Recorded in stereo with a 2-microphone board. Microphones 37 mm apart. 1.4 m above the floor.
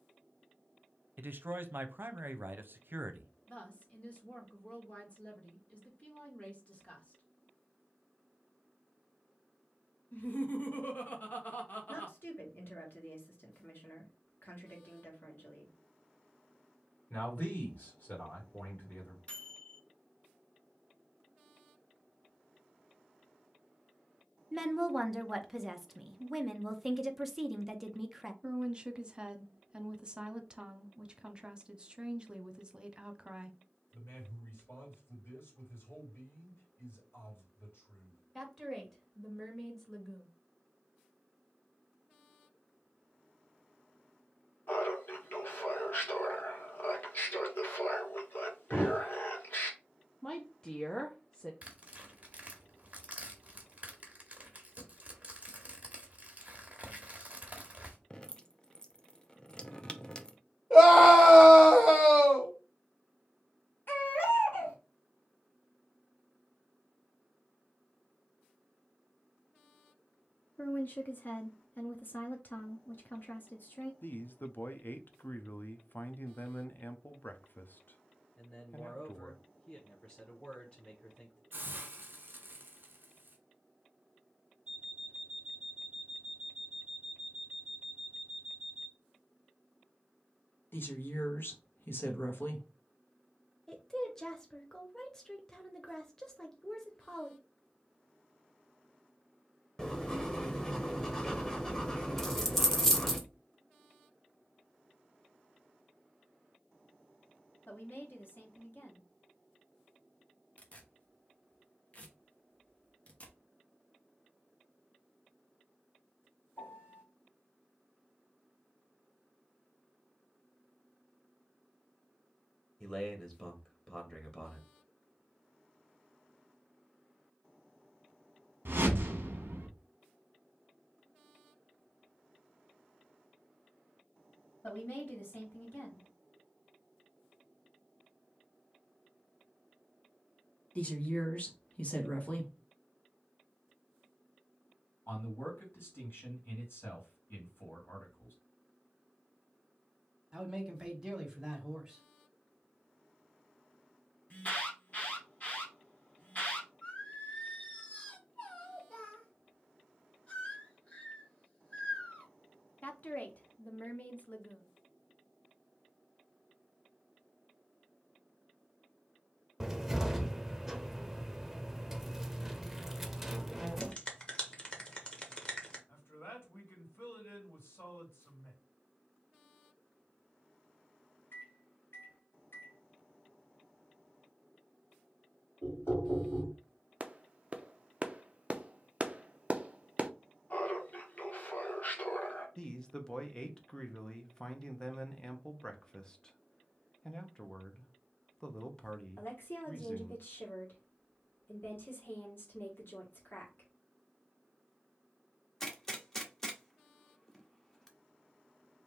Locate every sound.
1.2 s a man speaking: 65° right (ahead or behind), 0.6 m
3.5 s a woman speaking: 35° left (ahead or behind), 1.5 m
10.1 s laughter: 50° left (ahead or behind), 1.2 m
11.9 s a woman speaking: 70° left (ahead or behind), 1.6 m
17.1 s a man speaking: 50° left (ahead or behind), 1.5 m
19.3 s a microwave: 25° left (ahead or behind), 1.9 m
24.5 s a woman speaking: 5° right (ahead or behind), 0.7 m
28.4 s a woman speaking: 25° right (ahead or behind), 0.7 m
33.9 s a man speaking: 80° left, 2 m
38.4 s a woman speaking: 5° left (ahead or behind), 1.6 m
44.7 s laughter: 65° left (ahead or behind), 1.6 m
48.7 s a thud: 15° right (ahead or behind), 1.5 m
50.2 s a woman speaking: 15° left (ahead or behind), 0.6 m
51.6 s tearing paper: 40° right (ahead or behind), 1.2 m
58.1 s dripping: 25° left (ahead or behind), 0.5 m
60.7 s a scream: 5° right (ahead or behind), 1.4 m
63.9 s a baby crying: 85° left, 2 m
70.6 s a woman speaking: 60° left (ahead or behind), 0.6 m
74.0 s a man speaking: 60° left (ahead or behind), 0.6 m
78.4 s a man speaking: 35° left (ahead or behind), 0.9 m
81.5 s a hiss: 65° right (ahead or behind), 1.3 m
84.7 s an alarm clock: 25° right (ahead or behind), 0.9 m
90.7 s a woman speaking: 70° left (ahead or behind), 1.2 m
93.7 s a woman speaking: 15° left (ahead or behind), 0.8 m
99.8 s writing: 20° left (ahead or behind), 0.9 m
102.2 s a dropped coin: 10° left (ahead or behind), 0.9 m
107.7 s a woman speaking: 70° left (ahead or behind), 1.5 m
110.6 s tearing paper: 35° left (ahead or behind), 1.0 m
116.6 s a piano: 70° left (ahead or behind), 2.5 m
122.8 s a man speaking: 25° left (ahead or behind), 1.1 m
128.7 s a whoosh: 70° right (ahead or behind), 0.9 m
134.6 s a woman speaking: 65° left (ahead or behind), 1.8 m
140.8 s a woman speaking: 35° left (ahead or behind), 1.1 m
145.1 s a man speaking: 80° left, 2.5 m
150.3 s a man speaking: 15° right (ahead or behind), 1.4 m
154.3 s an alarm: 45° left (ahead or behind), 1.4 m
156.8 s singing: 40° left (ahead or behind), 1.6 m
162.8 s a woman speaking: 45° left (ahead or behind), 0.7 m
169.6 s a cupboard door: 5° right (ahead or behind), 0.6 m
173.8 s a finger snap: 30° left (ahead or behind), 1.0 m
175.9 s a man speaking: 80° left, 2 m
181.3 s a microwave: 70° left (ahead or behind), 1.7 m
185.6 s knocking: 75° left (ahead or behind), 2 m
187.0 s a clap: 35° right (ahead or behind), 0.5 m
190.5 s laughter: 45° left (ahead or behind), 1.0 m
192.6 s a man speaking: 20° left (ahead or behind), 0.8 m
199.2 s a woman speaking: 65° left (ahead or behind), 1.6 m
205.6 s a gunshot: 15° left (ahead or behind), 0.8 m